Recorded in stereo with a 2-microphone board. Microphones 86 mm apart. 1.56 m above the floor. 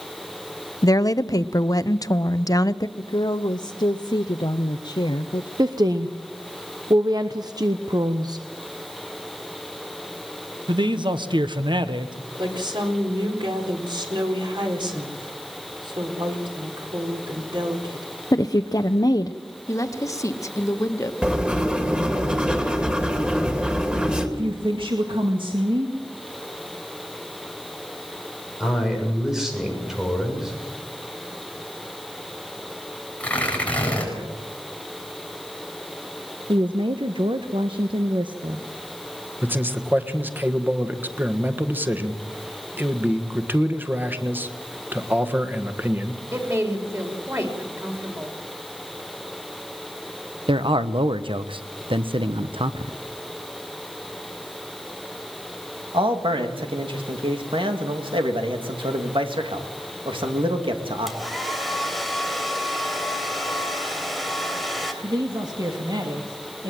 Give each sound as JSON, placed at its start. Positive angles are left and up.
{"t": 0.8, "sound": "a woman speaking", "side_deg": 45, "distance_m": 0.7}
{"t": 3.0, "sound": "a woman speaking", "side_deg": 60, "distance_m": 0.7}
{"t": 5.6, "sound": "a woman speaking", "side_deg": -50, "distance_m": 0.9}
{"t": 10.7, "sound": "a man speaking", "side_deg": -60, "distance_m": 1.3}
{"t": 12.4, "sound": "a woman speaking", "side_deg": -60, "distance_m": 4.0}
{"t": 18.3, "sound": "a woman speaking", "side_deg": 45, "distance_m": 0.7}
{"t": 19.7, "sound": "a woman speaking", "side_deg": 40, "distance_m": 1.4}
{"t": 21.2, "sound": "writing", "side_deg": -10, "distance_m": 2.5}
{"t": 24.4, "sound": "a woman speaking", "side_deg": -75, "distance_m": 2.0}
{"t": 28.6, "sound": "a man speaking", "side_deg": -5, "distance_m": 7.0}
{"t": 33.2, "sound": "tearing paper", "side_deg": 15, "distance_m": 9.0}
{"t": 36.5, "sound": "a woman speaking", "side_deg": -70, "distance_m": 1.1}
{"t": 39.4, "sound": "a man speaking", "side_deg": -20, "distance_m": 1.5}
{"t": 46.3, "sound": "a woman speaking", "side_deg": -30, "distance_m": 4.0}
{"t": 50.5, "sound": "a man speaking", "side_deg": -75, "distance_m": 1.0}
{"t": 55.9, "sound": "a man speaking", "side_deg": -75, "distance_m": 2.5}
{"t": 61.1, "sound": "a hair dryer", "side_deg": 0, "distance_m": 3.0}
{"t": 65.0, "sound": "a man speaking", "side_deg": -50, "distance_m": 2.0}